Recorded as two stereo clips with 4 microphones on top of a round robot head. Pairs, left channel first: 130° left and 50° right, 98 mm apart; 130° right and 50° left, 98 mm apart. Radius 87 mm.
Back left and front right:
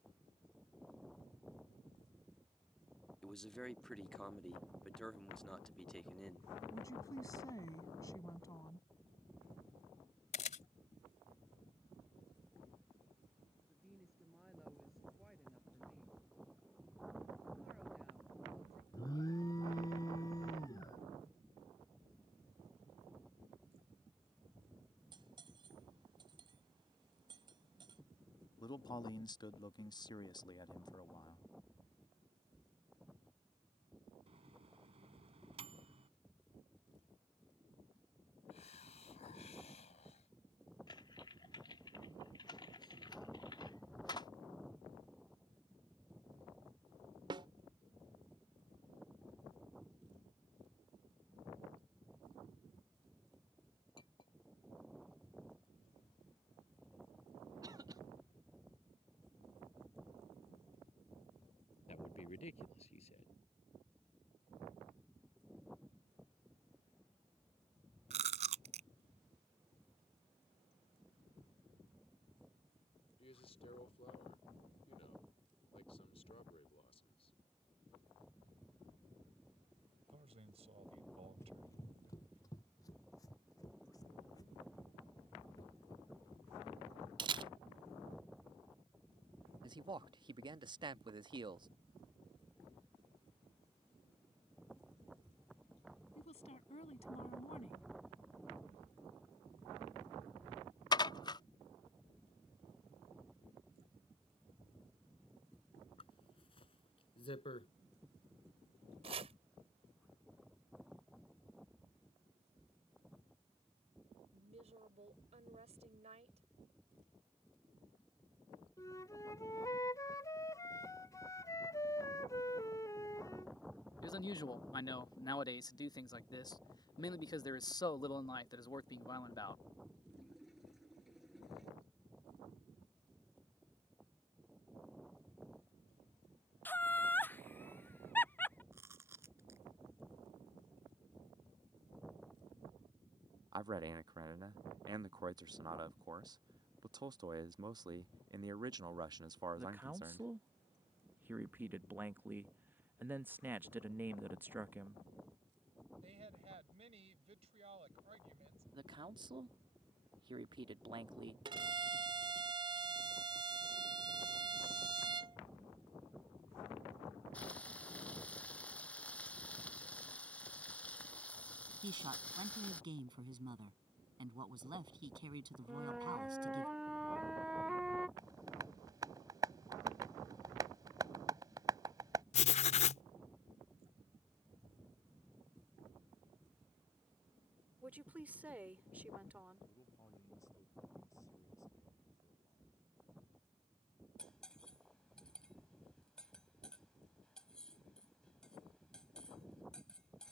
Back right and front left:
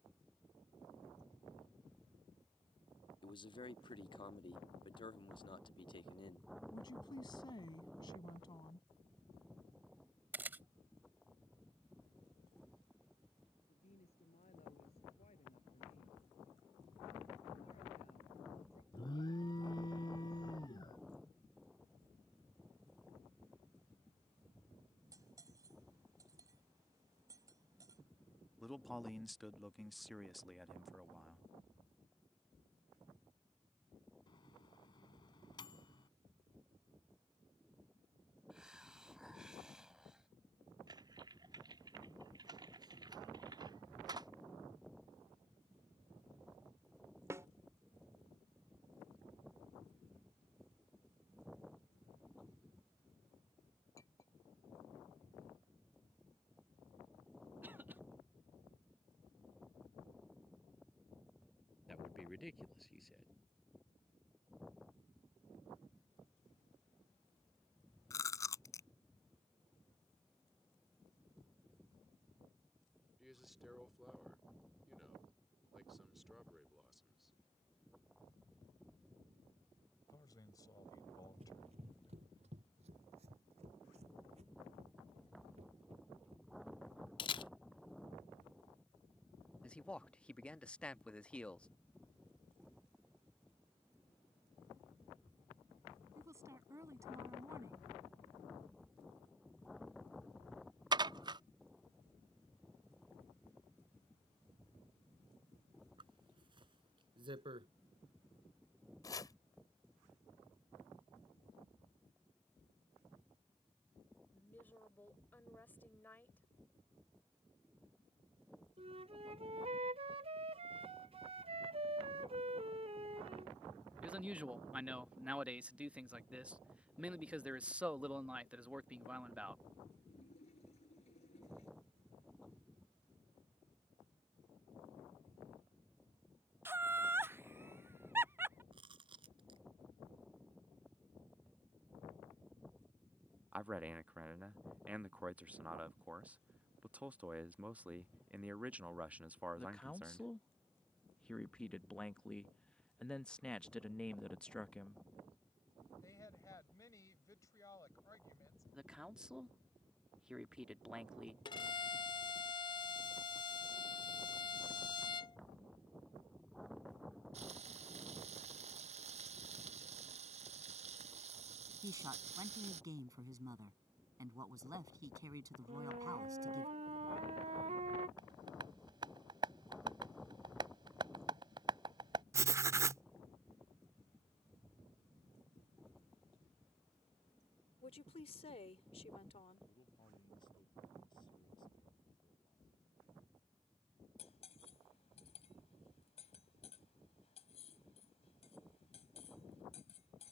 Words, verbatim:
It was a very pretty comedy, but Durham was not to be taken in. Would you please say, she went on. The Venus de Milo is quite enough for me. Little Pauline stood looking seriously at him for a while. Ridiculous, he said. He is a sterile flower, you know, like some strawberry blossoms. Tarzan saw the involuntary look. As he walked, he began to stamp with his heels. Start early tomorrow morning. Zipper. Miserable, unresting night. It is unusual, I know, nowadays to do things like this, mainly because there is so little in life that is worth being violent about. I've read Anna Karenina and the Kreutzer Sonata, of course, but Tolstoy is mostly in the original Russian as far as I'm concerned. The council? He repeated blankly, and then snatched at a name that had struck him. They had had many vitriolic arguments. The council? He repeated blankly. He shot plenty of game for his mother, and what was left he carried to the royal palace to give. Would you please say, she went on. Little Pauline stood looking seriously at him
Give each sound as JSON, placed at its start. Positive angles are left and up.
{"t": 3.2, "sound": "a man speaking", "azimuth_deg": -150}
{"t": 6.7, "sound": "a woman speaking", "azimuth_deg": -175}
{"t": 10.3, "sound": "a camera shutter", "azimuth_deg": 120}
{"t": 13.7, "sound": "a woman speaking", "azimuth_deg": -140}
{"t": 18.9, "sound": "an alarm", "azimuth_deg": -175}
{"t": 25.1, "sound": "cutlery clinking", "azimuth_deg": -5}
{"t": 28.6, "sound": "a man speaking", "azimuth_deg": 140}
{"t": 34.3, "sound": "a microwave", "azimuth_deg": -80}
{"t": 38.5, "sound": "a hiss", "azimuth_deg": 135}
{"t": 40.9, "sound": "typing on a keyboard", "azimuth_deg": 90}
{"t": 47.3, "sound": "a snare drum", "azimuth_deg": -10}
{"t": 54.0, "sound": "a clink", "azimuth_deg": 175}
{"t": 57.6, "sound": "a cough", "azimuth_deg": -15}
{"t": 61.9, "sound": "a man speaking", "azimuth_deg": 145}
{"t": 68.1, "sound": "chewing", "azimuth_deg": -65}
{"t": 73.2, "sound": "a man speaking", "azimuth_deg": 140}
{"t": 80.1, "sound": "a man speaking", "azimuth_deg": -75}
{"t": 81.4, "sound": "running footsteps", "azimuth_deg": 70}
{"t": 87.2, "sound": "a camera shutter", "azimuth_deg": -90}
{"t": 89.6, "sound": "a man speaking", "azimuth_deg": -50}
{"t": 96.2, "sound": "a woman speaking", "azimuth_deg": 115}
{"t": 100.9, "sound": "dishes clattering", "azimuth_deg": 90}
{"t": 106.0, "sound": "a zipper", "azimuth_deg": 95}
{"t": 109.0, "sound": "chopping", "azimuth_deg": -75}
{"t": 114.3, "sound": "a woman speaking", "azimuth_deg": -55}
{"t": 118.8, "sound": "a flute", "azimuth_deg": 70}
{"t": 124.0, "sound": "a man speaking", "azimuth_deg": 125}
{"t": 130.1, "sound": "a splash", "azimuth_deg": -140}
{"t": 136.7, "sound": "laughter", "azimuth_deg": 85}
{"t": 138.7, "sound": "chewing", "azimuth_deg": 15}
{"t": 143.5, "sound": "a man speaking", "azimuth_deg": -20}
{"t": 149.6, "sound": "a man speaking", "azimuth_deg": -65}
{"t": 156.0, "sound": "a woman speaking", "azimuth_deg": -70}
{"t": 158.7, "sound": "a man speaking", "azimuth_deg": -30}
{"t": 161.4, "sound": "a violin", "azimuth_deg": -90}
{"t": 167.3, "sound": "frying", "azimuth_deg": 50}
{"t": 171.8, "sound": "a man speaking", "azimuth_deg": -5}
{"t": 175.7, "sound": "a flute", "azimuth_deg": 30}
{"t": 178.2, "sound": "tapping", "azimuth_deg": 5}
{"t": 182.3, "sound": "writing", "azimuth_deg": 115}
{"t": 187.8, "sound": "a woman speaking", "azimuth_deg": -125}
{"t": 189.7, "sound": "a man speaking", "azimuth_deg": -170}
{"t": 194.2, "sound": "cutlery clinking", "azimuth_deg": -150}